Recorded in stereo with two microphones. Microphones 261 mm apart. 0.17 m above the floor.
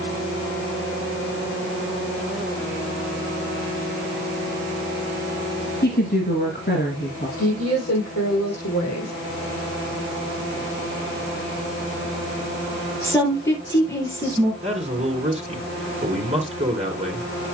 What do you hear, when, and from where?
5.8 s a woman speaking: 40° left (ahead or behind), 1.9 m
7.4 s a woman speaking: 70° left (ahead or behind), 6 m
13.0 s a woman speaking: 10° left (ahead or behind), 4 m
14.6 s a man speaking: 25° right (ahead or behind), 2 m